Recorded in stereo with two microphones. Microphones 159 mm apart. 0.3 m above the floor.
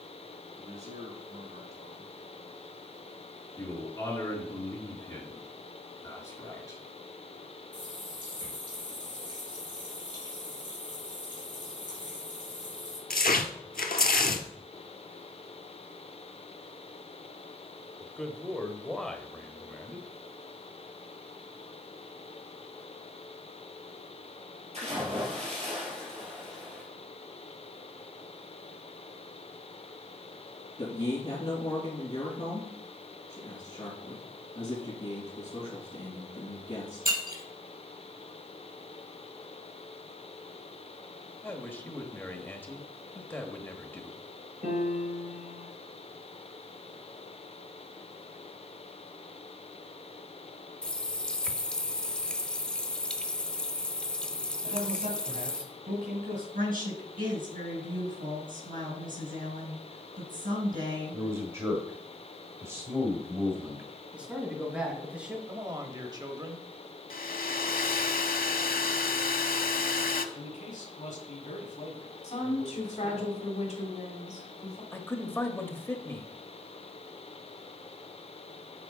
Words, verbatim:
You will honor and believe him. That's right. Good Lord, why? Rand demanded. Don't ye have no organ in your home? She asked sharply, as if to gauge the social standing of the new guest. I wish you would marry Auntie, but that would never do. Thumbs up, perhaps. Looking to us. Friendship is very beautiful, smiled Missus Allen. But someday... There was a jerk. A smooth movement. He started to go back with the ship. Come along, dear children. And the case must be very flagrant. Some too fragile for winter winds. I couldn't find one to fit me.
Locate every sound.
0.6 s a man speaking: 50° right (ahead or behind), 3.5 m
3.6 s a man speaking: 20° left (ahead or behind), 4 m
7.7 s a running tap: 35° right (ahead or behind), 3.5 m
13.1 s tearing paper: 85° left, 0.9 m
18.0 s a man speaking: 5° left (ahead or behind), 0.9 m
24.7 s a splash: 50° right (ahead or behind), 3 m
30.8 s a man speaking: 30° left (ahead or behind), 3 m
37.0 s breaking glass: 85° right, 4.5 m
41.4 s a man speaking: 15° left (ahead or behind), 1.0 m
44.6 s a piano: 75° right (ahead or behind), 4 m
50.8 s a running tap: 5° left (ahead or behind), 0.8 m
54.6 s a man speaking: 55° right (ahead or behind), 2.5 m
56.5 s a woman speaking: 70° right (ahead or behind), 5 m
61.1 s a man speaking: 20° right (ahead or behind), 1.3 m
64.1 s a man speaking: 10° right (ahead or behind), 2 m
65.5 s a man speaking: 25° right (ahead or behind), 1.0 m
67.1 s a hair dryer: 75° left (ahead or behind), 0.6 m
70.3 s a man speaking: 55° left (ahead or behind), 1.6 m
72.2 s a woman speaking: 50° left (ahead or behind), 2.5 m
74.9 s a man speaking: 15° left (ahead or behind), 0.9 m